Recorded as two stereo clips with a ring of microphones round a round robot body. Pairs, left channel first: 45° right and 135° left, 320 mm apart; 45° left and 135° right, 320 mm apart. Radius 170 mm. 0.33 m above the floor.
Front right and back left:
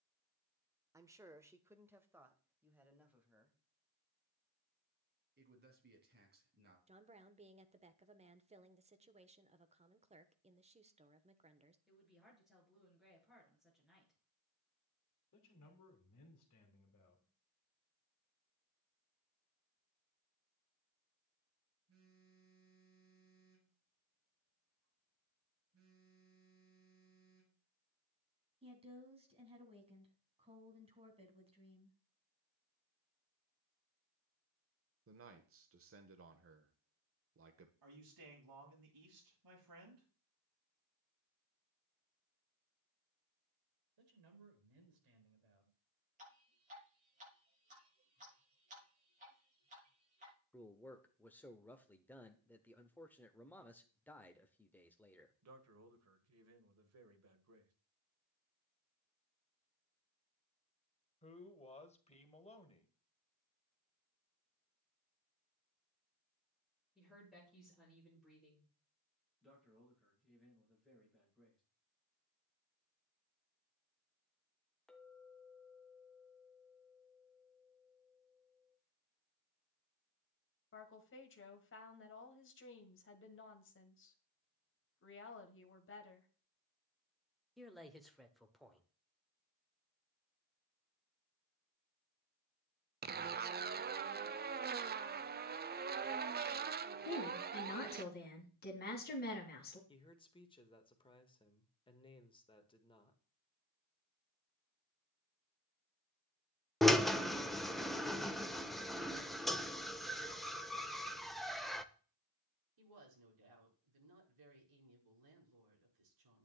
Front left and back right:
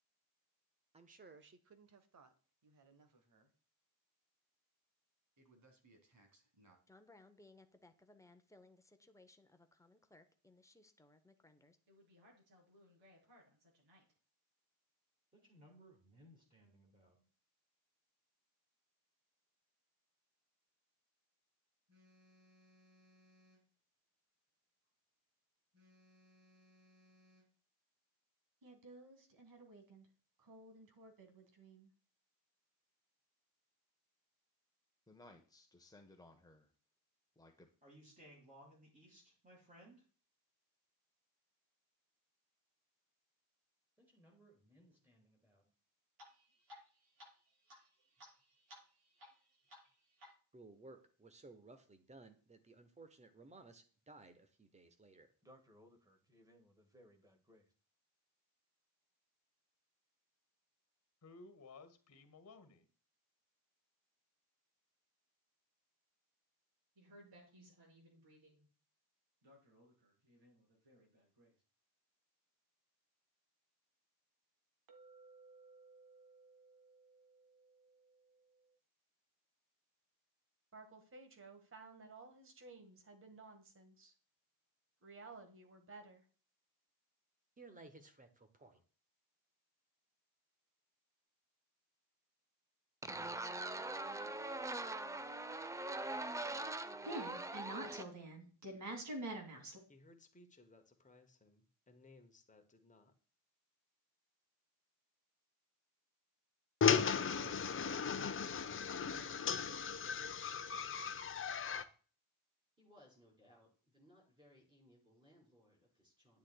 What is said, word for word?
I'm sure she couldn't have thought you had enough of her. It would thus be a tax not... John Brown being at the beck of a man filling the situation of a common clerk in the shoe store of McGrunder's. It would be hard to tell blue and gray apart on such a night. Such a number of men standing about. He had dozed and had awakened, cold and torpid with dream. The nights descended on her like a... Are you staying long in the east, my friend? Such a number of men standing about. Cruel work was so roughly done that the unfortunate Romanus died a few days later. Doctor Oldacre gave in with a very bad grade. Who was P. Maloney? He heard Becky's uneven breathing. Doctor Oldacre gave in with a very bad grade. Barkilphedro found that all his dreams had been nonsense. Reality were better. Here lay his fretful point. And not till then did Master Meadowmouse... He heard speeches that surprised him, and names that did not. He was, no doubt, the not very amiable landlord of this charming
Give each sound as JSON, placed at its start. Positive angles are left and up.
{"t": 0.9, "sound": "a man speaking", "azimuth_deg": -165, "distance_m": 0.9}
{"t": 5.4, "sound": "a man speaking", "azimuth_deg": -165, "distance_m": 3.5}
{"t": 6.9, "sound": "a woman speaking", "azimuth_deg": 110, "distance_m": 1.0}
{"t": 11.9, "sound": "a woman speaking", "azimuth_deg": -135, "distance_m": 6.0}
{"t": 15.3, "sound": "a man speaking", "azimuth_deg": -75, "distance_m": 2.5}
{"t": 21.9, "sound": "a phone buzzing", "azimuth_deg": 180, "distance_m": 5.0}
{"t": 28.6, "sound": "a woman speaking", "azimuth_deg": -155, "distance_m": 3.0}
{"t": 35.1, "sound": "a man speaking", "azimuth_deg": 120, "distance_m": 1.1}
{"t": 37.8, "sound": "a man speaking", "azimuth_deg": 160, "distance_m": 7.5}
{"t": 44.0, "sound": "a man speaking", "azimuth_deg": 140, "distance_m": 4.5}
{"t": 46.2, "sound": "dripping", "azimuth_deg": -160, "distance_m": 9.5}
{"t": 50.5, "sound": "a man speaking", "azimuth_deg": -120, "distance_m": 1.0}
{"t": 55.4, "sound": "a man speaking", "azimuth_deg": 150, "distance_m": 1.8}
{"t": 61.2, "sound": "a man speaking", "azimuth_deg": 20, "distance_m": 1.9}
{"t": 67.0, "sound": "a woman speaking", "azimuth_deg": -135, "distance_m": 9.0}
{"t": 69.4, "sound": "a man speaking", "azimuth_deg": -135, "distance_m": 7.0}
{"t": 74.9, "sound": "a clink", "azimuth_deg": -135, "distance_m": 1.6}
{"t": 80.7, "sound": "a woman speaking", "azimuth_deg": -90, "distance_m": 2.0}
{"t": 87.6, "sound": "a man speaking", "azimuth_deg": -135, "distance_m": 1.4}
{"t": 93.0, "sound": "a zipper", "azimuth_deg": 155, "distance_m": 0.6}
{"t": 97.0, "sound": "a woman speaking", "azimuth_deg": -105, "distance_m": 3.5}
{"t": 99.9, "sound": "a man speaking", "azimuth_deg": 10, "distance_m": 1.5}
{"t": 106.8, "sound": "a drill", "azimuth_deg": 45, "distance_m": 0.8}
{"t": 112.8, "sound": "a woman speaking", "azimuth_deg": 150, "distance_m": 5.5}